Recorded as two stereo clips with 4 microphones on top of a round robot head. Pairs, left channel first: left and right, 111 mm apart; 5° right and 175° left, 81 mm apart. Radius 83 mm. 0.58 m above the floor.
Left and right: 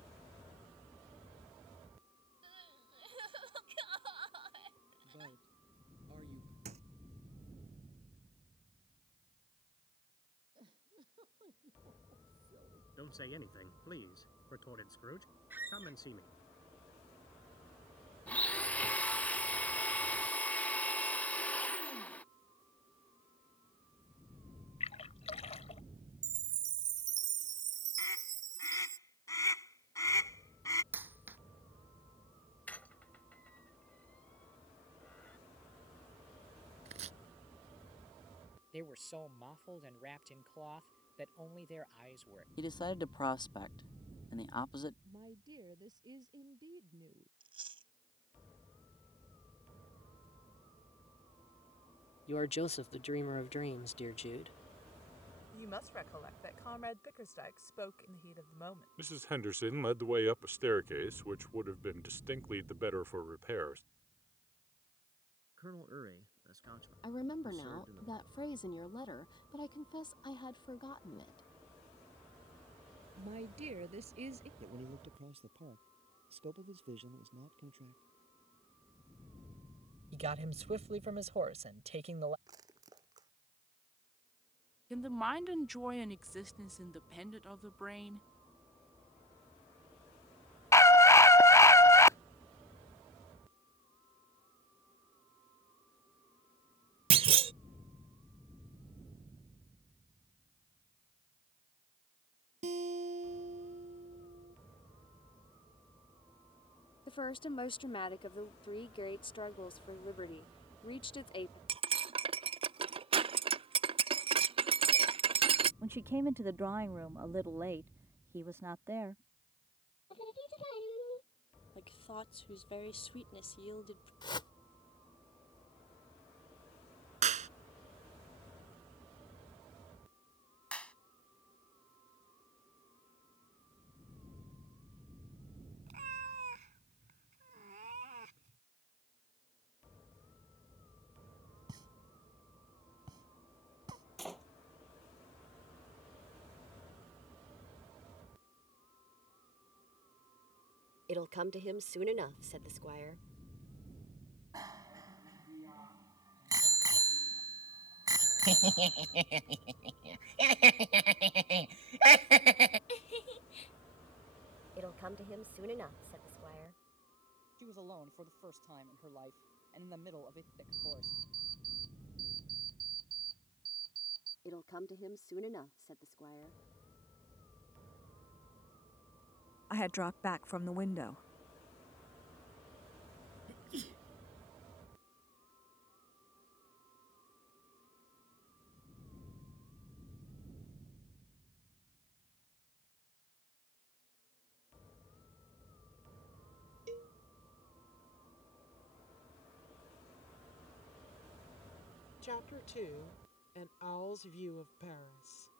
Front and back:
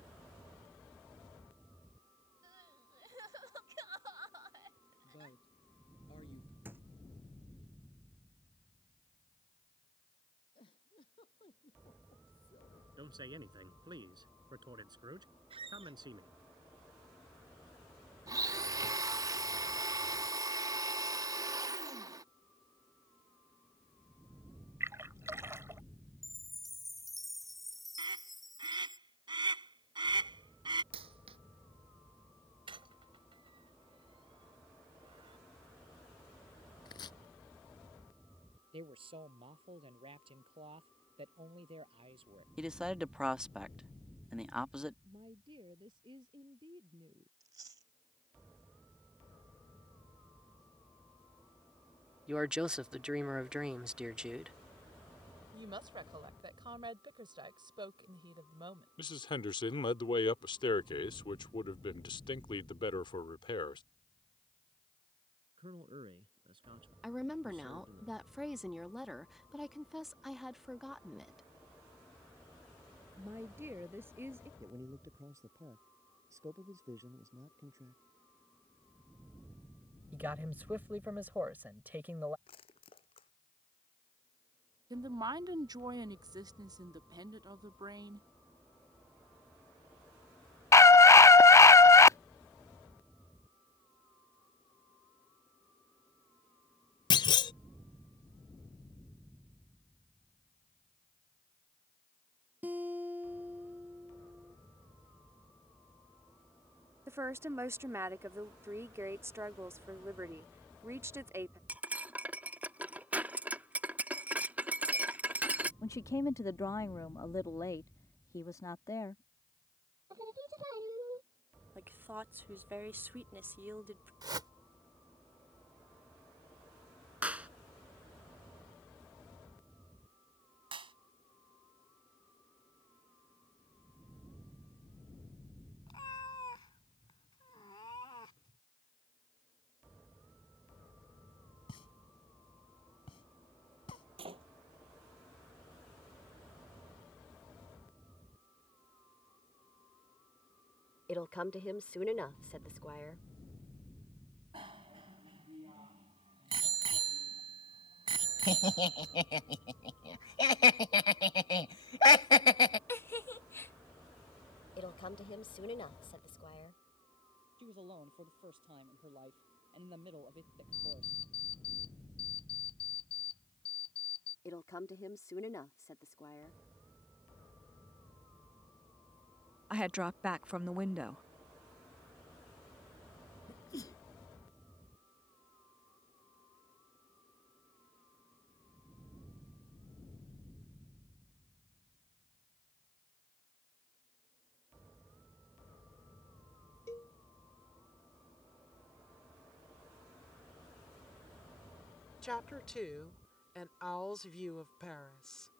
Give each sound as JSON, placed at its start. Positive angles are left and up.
{"t": 2.4, "sound": "crying", "azimuth_deg": -130}
{"t": 5.0, "sound": "a woman speaking", "azimuth_deg": -40}
{"t": 6.7, "sound": "a squeak", "azimuth_deg": -110}
{"t": 10.6, "sound": "a giggle", "azimuth_deg": -35}
{"t": 13.0, "sound": "a man speaking", "azimuth_deg": 145}
{"t": 15.5, "sound": "a squeak", "azimuth_deg": -165}
{"t": 18.3, "sound": "a blender", "azimuth_deg": 160}
{"t": 24.8, "sound": "a splash", "azimuth_deg": 120}
{"t": 26.2, "sound": "a chime", "azimuth_deg": -95}
{"t": 28.0, "sound": "a scream", "azimuth_deg": 150}
{"t": 30.9, "sound": "a dropped coin", "azimuth_deg": -165}
{"t": 32.7, "sound": "a squeak", "azimuth_deg": 165}
{"t": 36.9, "sound": "chopping", "azimuth_deg": -55}
{"t": 38.7, "sound": "a man speaking", "azimuth_deg": 180}
{"t": 42.6, "sound": "a man speaking", "azimuth_deg": 100}
{"t": 45.0, "sound": "a woman speaking", "azimuth_deg": -145}
{"t": 47.4, "sound": "chewing", "azimuth_deg": -130}
{"t": 52.3, "sound": "a man speaking", "azimuth_deg": 95}
{"t": 55.5, "sound": "a woman speaking", "azimuth_deg": 155}
{"t": 59.0, "sound": "a man speaking", "azimuth_deg": -20}
{"t": 65.6, "sound": "a man speaking", "azimuth_deg": -150}
{"t": 67.0, "sound": "a woman speaking", "azimuth_deg": 90}
{"t": 73.2, "sound": "a woman speaking", "azimuth_deg": -115}
{"t": 74.6, "sound": "a man speaking", "azimuth_deg": -120}
{"t": 80.1, "sound": "a man speaking", "azimuth_deg": -110}
{"t": 82.5, "sound": "crushing", "azimuth_deg": -25}
{"t": 84.9, "sound": "a woman speaking", "azimuth_deg": 180}
{"t": 90.7, "sound": "a scream", "azimuth_deg": 35}
{"t": 97.1, "sound": "a clunk", "azimuth_deg": -45}
{"t": 102.6, "sound": "a guitar", "azimuth_deg": -110}
{"t": 107.1, "sound": "a woman speaking", "azimuth_deg": 120}
{"t": 111.7, "sound": "cutlery clinking", "azimuth_deg": -115}
{"t": 115.8, "sound": "a woman speaking", "azimuth_deg": -30}
{"t": 120.1, "sound": "singing", "azimuth_deg": 130}
{"t": 121.8, "sound": "a woman speaking", "azimuth_deg": 115}
{"t": 124.2, "sound": "a whoosh", "azimuth_deg": 140}
{"t": 127.2, "sound": "a clap", "azimuth_deg": -105}
{"t": 130.7, "sound": "a clap", "azimuth_deg": 170}
{"t": 135.9, "sound": "a cat meowing", "azimuth_deg": -60}
{"t": 141.7, "sound": "a pop", "azimuth_deg": -30}
{"t": 144.2, "sound": "a door slam", "azimuth_deg": 180}
{"t": 151.1, "sound": "a woman speaking", "azimuth_deg": -80}
{"t": 154.5, "sound": "a bicycle bell", "azimuth_deg": -150}
{"t": 158.5, "sound": "laughter", "azimuth_deg": -50}
{"t": 162.9, "sound": "a giggle", "azimuth_deg": 55}
{"t": 164.8, "sound": "a woman speaking", "azimuth_deg": -15}
{"t": 167.6, "sound": "a man speaking", "azimuth_deg": -150}
{"t": 170.7, "sound": "an alarm clock", "azimuth_deg": -35}
{"t": 174.4, "sound": "a woman speaking", "azimuth_deg": 35}
{"t": 179.7, "sound": "a woman speaking", "azimuth_deg": 115}
{"t": 183.5, "sound": "a sneeze", "azimuth_deg": -65}
{"t": 196.9, "sound": "a cowbell", "azimuth_deg": -70}
{"t": 202.2, "sound": "a woman speaking", "azimuth_deg": 80}